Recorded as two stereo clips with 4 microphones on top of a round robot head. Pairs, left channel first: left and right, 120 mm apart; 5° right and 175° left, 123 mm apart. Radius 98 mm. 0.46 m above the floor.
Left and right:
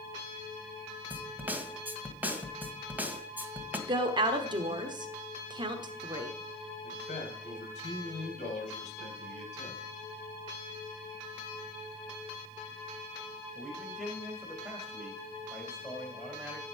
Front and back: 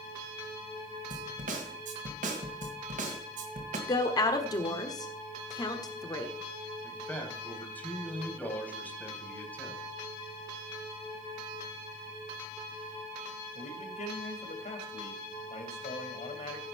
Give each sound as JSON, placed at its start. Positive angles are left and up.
{"t": 1.1, "sound": "a snare drum", "azimuth_deg": -165, "distance_m": 2.0}
{"t": 3.9, "sound": "a woman speaking", "azimuth_deg": -55, "distance_m": 1.3}
{"t": 6.8, "sound": "a man speaking", "azimuth_deg": 70, "distance_m": 4.0}
{"t": 13.6, "sound": "a man speaking", "azimuth_deg": 0, "distance_m": 3.0}